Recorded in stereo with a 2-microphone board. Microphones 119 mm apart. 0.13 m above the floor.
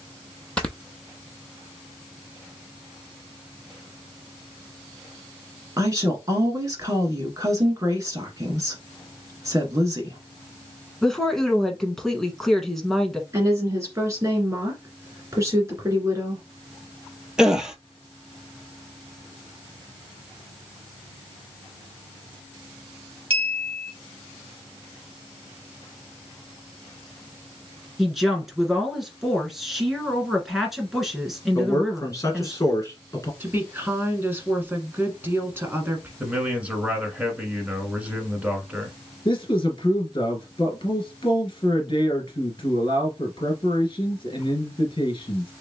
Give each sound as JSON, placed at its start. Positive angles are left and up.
{"t": 0.6, "sound": "snoring", "side_deg": 10, "distance_m": 0.7}
{"t": 5.8, "sound": "a woman speaking", "side_deg": -30, "distance_m": 1.5}
{"t": 11.0, "sound": "a woman speaking", "side_deg": 5, "distance_m": 1.1}
{"t": 13.3, "sound": "a woman speaking", "side_deg": -25, "distance_m": 2.0}
{"t": 17.4, "sound": "a gasp", "side_deg": -5, "distance_m": 0.6}
{"t": 23.3, "sound": "a clink", "side_deg": -55, "distance_m": 1.8}
{"t": 28.0, "sound": "a woman speaking", "side_deg": 0, "distance_m": 1.4}
{"t": 31.6, "sound": "a man speaking", "side_deg": 30, "distance_m": 2.0}
{"t": 33.4, "sound": "a woman speaking", "side_deg": -20, "distance_m": 1.2}
{"t": 36.2, "sound": "a man speaking", "side_deg": -10, "distance_m": 1.5}
{"t": 39.2, "sound": "a man speaking", "side_deg": 50, "distance_m": 2.0}